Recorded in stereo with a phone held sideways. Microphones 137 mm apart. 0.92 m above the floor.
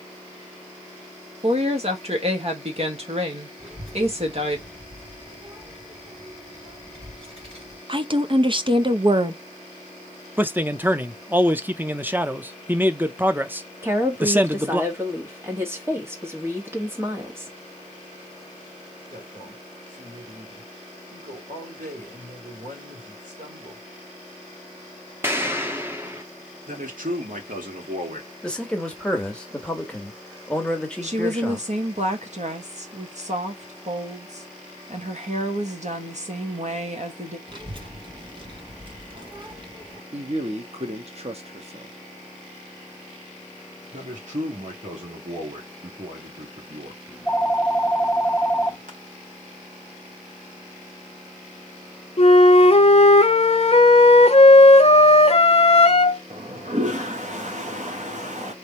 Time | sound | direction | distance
1.4 | a woman speaking | 50° right (ahead or behind) | 1.5 m
3.6 | a child speaking | 45° right (ahead or behind) | 1.5 m
7.9 | a woman speaking | 40° right (ahead or behind) | 0.6 m
10.4 | a man speaking | 15° right (ahead or behind) | 0.6 m
13.8 | a woman speaking | 20° right (ahead or behind) | 1.5 m
19.1 | a woman speaking | 85° right | 2.5 m
25.2 | an explosion | 15° right (ahead or behind) | 0.9 m
26.7 | a man speaking | 80° right | 1.9 m
28.4 | a man speaking | 5° left (ahead or behind) | 1.5 m
31.0 | a woman speaking | 60° right (ahead or behind) | 1.3 m
37.5 | a child speaking | 40° right (ahead or behind) | 1.4 m
40.1 | a man speaking | 50° right (ahead or behind) | 1.0 m
43.9 | a man speaking | 60° right (ahead or behind) | 1.6 m
47.1 | a phone ringing | 10° left (ahead or behind) | 0.9 m
48.9 | crushing | 85° right | 1.7 m
52.2 | a flute | 50° left (ahead or behind) | 0.6 m
56.3 | a toilet flushing | 65° right (ahead or behind) | 1.1 m